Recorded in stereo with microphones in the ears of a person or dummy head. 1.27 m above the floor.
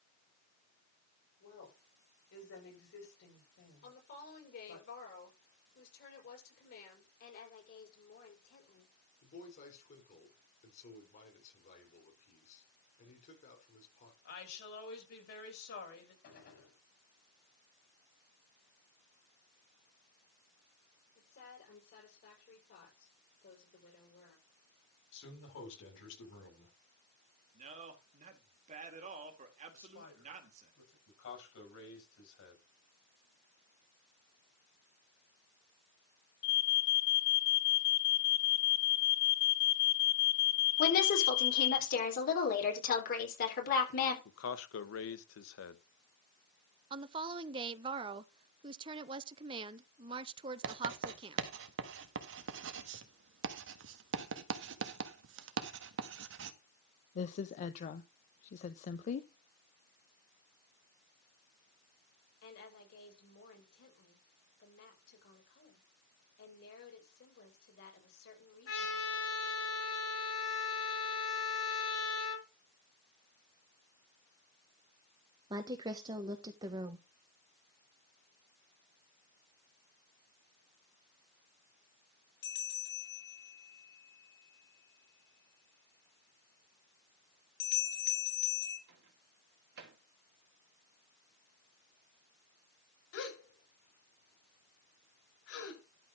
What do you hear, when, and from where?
1.4 s a woman speaking: 75° left (ahead or behind), 7.5 m
3.8 s a woman speaking: 65° left (ahead or behind), 6.5 m
7.2 s a woman speaking: 60° left (ahead or behind), 5 m
9.2 s a man speaking: 50° left (ahead or behind), 5 m
14.2 s a woman speaking: 65° left (ahead or behind), 6 m
16.2 s a gunshot: 60° left (ahead or behind), 6.5 m
21.1 s a woman speaking: 60° left (ahead or behind), 5.5 m
25.1 s a man speaking: 75° left (ahead or behind), 7 m
27.5 s a man speaking: 35° right (ahead or behind), 2 m
29.7 s a man speaking: 80° left, 7.5 m
31.1 s a man speaking: 80° left, 7 m
36.4 s an alarm: 70° left (ahead or behind), 1.0 m
40.8 s a woman speaking: 60° left (ahead or behind), 3.5 m
44.2 s a man speaking: 75° left (ahead or behind), 1.2 m
46.9 s a woman speaking: 25° right (ahead or behind), 0.6 m
50.6 s writing: 65° right (ahead or behind), 1.3 m
57.1 s a woman speaking: 50° left (ahead or behind), 0.7 m
62.4 s a woman speaking: 65° left (ahead or behind), 5.5 m
68.7 s a trumpet: 85° left, 5.5 m
75.5 s a woman speaking: 20° right (ahead or behind), 1.0 m
82.4 s a bell: 65° left (ahead or behind), 4 m
88.9 s a microwave: 60° right (ahead or behind), 2 m
93.1 s a gasp: 75° left (ahead or behind), 3 m